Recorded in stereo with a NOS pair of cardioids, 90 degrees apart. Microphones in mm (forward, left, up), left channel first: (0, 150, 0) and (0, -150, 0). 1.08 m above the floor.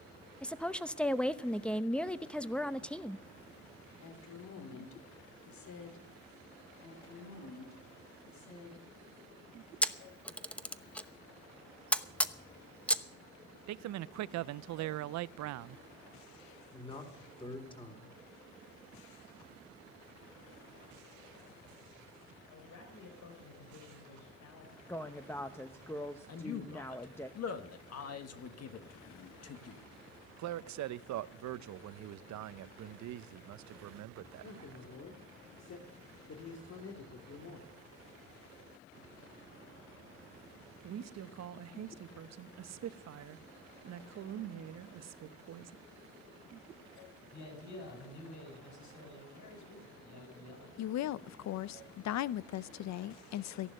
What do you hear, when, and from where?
0.4 s a woman speaking: 5° left, 0.8 m
4.0 s a woman speaking: 65° left, 3 m
6.8 s a woman speaking: 65° left, 8 m
9.8 s a camera shutter: 5° left, 0.9 m
13.7 s a man speaking: 70° right, 0.5 m
16.7 s a man speaking: 15° left, 4 m
22.5 s a man speaking: 65° left, 4 m
24.9 s a woman speaking: 10° left, 0.9 m
26.3 s a man speaking: 55° left, 1.5 m
30.4 s a man speaking: 70° right, 0.8 m
34.4 s a man speaking: 55° left, 2.5 m
40.8 s a woman speaking: 60° right, 1.1 m
47.3 s a man speaking: 65° left, 8.5 m
50.8 s a woman speaking: 65° left, 0.6 m